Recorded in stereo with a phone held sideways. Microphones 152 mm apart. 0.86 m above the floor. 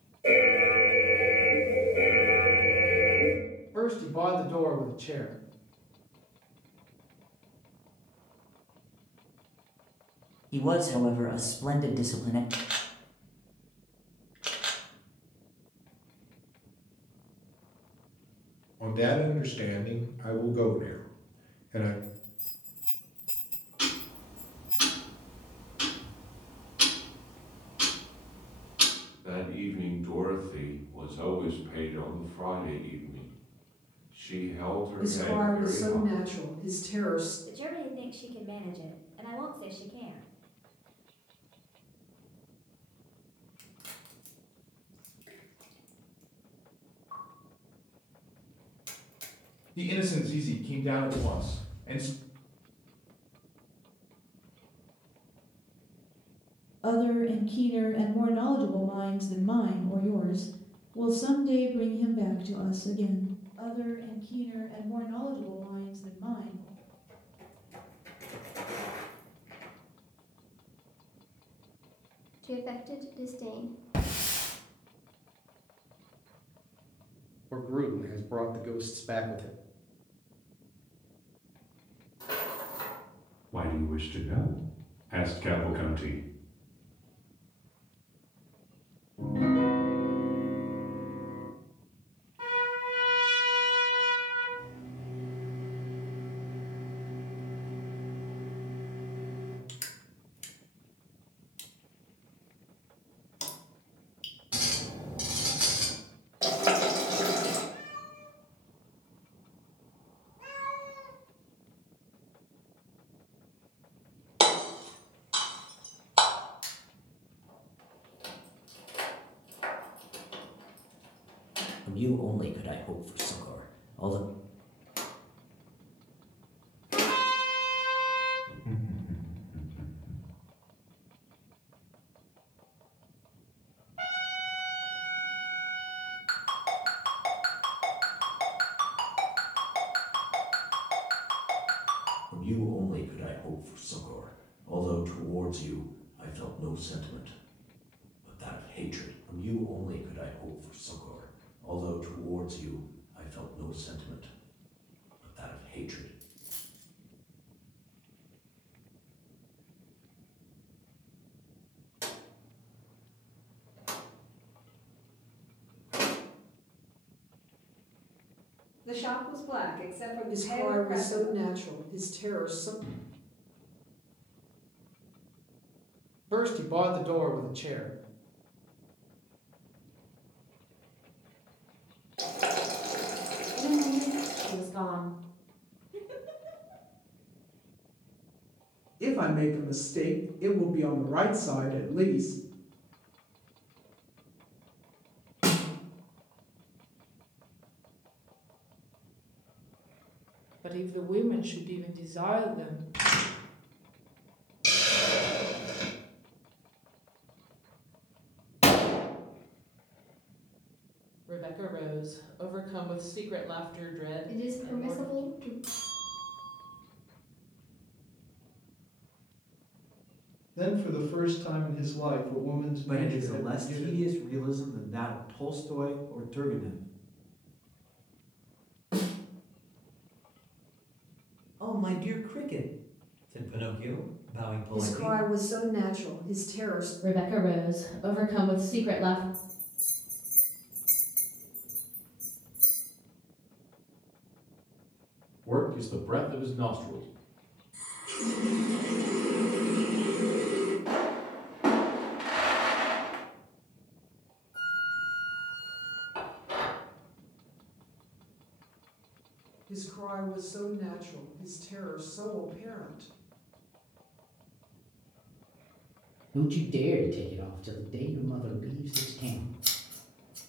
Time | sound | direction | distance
0.2 | an alarm | 40° right (ahead or behind) | 1.5 m
3.7 | a man speaking | 10° left (ahead or behind) | 1.7 m
10.5 | a man speaking | 15° left (ahead or behind) | 0.6 m
12.5 | a camera shutter | 5° right (ahead or behind) | 0.6 m
18.8 | a man speaking | 70° left (ahead or behind) | 0.8 m
22.0 | a bell | 5° right (ahead or behind) | 1.3 m
23.8 | ticking | 5° right (ahead or behind) | 2.0 m
29.2 | a man speaking | 30° right (ahead or behind) | 2.0 m
35.0 | a woman speaking | 10° left (ahead or behind) | 1.5 m
37.5 | a woman speaking | 30° right (ahead or behind) | 0.7 m
43.6 | a crack | 30° right (ahead or behind) | 0.8 m
49.8 | a man speaking | 35° left (ahead or behind) | 0.7 m
51.1 | a pop | 35° right (ahead or behind) | 1.9 m
56.8 | a woman speaking | 40° left (ahead or behind) | 0.6 m
63.6 | a woman speaking | 25° left (ahead or behind) | 1.0 m
66.8 | footsteps | 10° left (ahead or behind) | 1.5 m
72.4 | a woman speaking | 20° left (ahead or behind) | 0.5 m
73.9 | a hiss | 70° left (ahead or behind) | 1.1 m
77.5 | a man speaking | 10° right (ahead or behind) | 0.6 m
82.2 | a rattle | 25° left (ahead or behind) | 0.8 m
83.5 | a man speaking | centre (ahead or behind) | 2.0 m
89.2 | a piano | 55° left (ahead or behind) | 0.7 m
92.4 | a trumpet | 35° right (ahead or behind) | 1.0 m
94.5 | a microwave | 55° right (ahead or behind) | 0.8 m
99.7 | crushing | 50° left (ahead or behind) | 0.5 m
104.5 | a clink | 10° right (ahead or behind) | 1.2 m
106.4 | boiling | 20° right (ahead or behind) | 1.3 m
107.7 | a cat meowing | 40° right (ahead or behind) | 1.8 m
114.4 | hammering | 40° right (ahead or behind) | 0.8 m
116.6 | a squeak | 30° left (ahead or behind) | 1.0 m
121.9 | a man speaking | 40° left (ahead or behind) | 0.5 m
123.2 | a drawer | 65° left (ahead or behind) | 0.7 m
126.9 | a trumpet | 30° left (ahead or behind) | 0.9 m
128.5 | laughter | 45° left (ahead or behind) | 0.7 m
134.0 | a trumpet | 45° right (ahead or behind) | 0.5 m
136.3 | a ringtone | 90° left | 0.8 m
142.3 | a man speaking | 55° left (ahead or behind) | 0.8 m
149.3 | a man speaking | 35° right (ahead or behind) | 1.9 m
156.2 | a dropped coin | 25° right (ahead or behind) | 0.7 m
162.0 | a drawer | 15° right (ahead or behind) | 1.5 m
168.8 | a woman speaking | 35° left (ahead or behind) | 1.0 m
170.3 | a woman speaking | 40° right (ahead or behind) | 0.7 m
172.8 | an explosion | 30° left (ahead or behind) | 1.5 m
176.3 | a man speaking | 40° right (ahead or behind) | 0.6 m
182.2 | boiling | 75° right (ahead or behind) | 0.7 m
183.6 | a woman speaking | 5° right (ahead or behind) | 1.5 m
185.9 | a giggle | 40° right (ahead or behind) | 0.8 m
189.0 | a woman speaking | 15° right (ahead or behind) | 1.7 m
195.4 | a snare drum | 20° right (ahead or behind) | 0.6 m
200.6 | a woman speaking | 55° right (ahead or behind) | 0.5 m
202.9 | a crack | 65° left (ahead or behind) | 1.8 m
204.6 | a hiss | 25° left (ahead or behind) | 1.0 m
208.6 | a gunshot | 45° left (ahead or behind) | 0.5 m
211.3 | a woman speaking | 25° right (ahead or behind) | 0.7 m
214.3 | a woman speaking | 50° left (ahead or behind) | 1.7 m
215.6 | a bell | 5° right (ahead or behind) | 0.6 m
220.6 | a man speaking | 60° left (ahead or behind) | 1.0 m
222.9 | a man speaking | 5° right (ahead or behind) | 1.0 m
228.9 | a snare drum | 30° right (ahead or behind) | 1.3 m
231.6 | a man speaking | 60° right (ahead or behind) | 0.8 m
234.7 | a woman speaking | 20° right (ahead or behind) | 0.9 m
237.0 | a woman speaking | 30° right (ahead or behind) | 1.2 m
239.3 | a bell | 55° left (ahead or behind) | 1.4 m
245.5 | a man speaking | 25° right (ahead or behind) | 1.4 m
247.7 | a running tap | 25° right (ahead or behind) | 1.6 m
250.8 | a pop | 5° right (ahead or behind) | 1.2 m
254.5 | a flute | 35° left (ahead or behind) | 1.2 m
256.1 | dishes clattering | 50° right (ahead or behind) | 1.7 m
259.7 | a woman speaking | 5° right (ahead or behind) | 1.0 m
266.3 | a man speaking | 50° right (ahead or behind) | 0.6 m
268.9 | scissors | 30° right (ahead or behind) | 0.8 m